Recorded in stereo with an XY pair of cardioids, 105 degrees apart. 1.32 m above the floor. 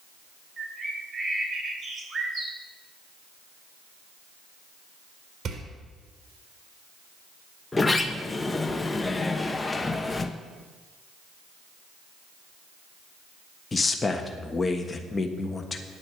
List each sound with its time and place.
0.6 s a bird: 40° right, 3 m
5.5 s a door slam: 55° right, 4 m
7.7 s a sliding door: 20° left, 1.0 m
13.7 s a man speaking: 20° left, 1.3 m